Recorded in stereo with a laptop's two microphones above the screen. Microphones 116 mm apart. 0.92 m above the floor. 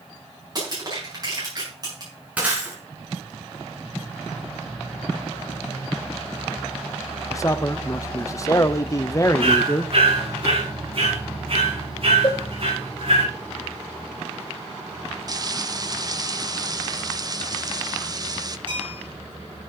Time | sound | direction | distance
0.6 | crushing | 35° right (ahead or behind) | 8 m
2.4 | breaking glass | 10° right (ahead or behind) | 4.5 m
7.3 | a man speaking | 30° left (ahead or behind) | 0.6 m
9.4 | hammering | 50° right (ahead or behind) | 9 m
12.2 | a cowbell | 40° left (ahead or behind) | 1.2 m
15.3 | frying | 35° right (ahead or behind) | 0.8 m
18.7 | a bell | 45° right (ahead or behind) | 7.5 m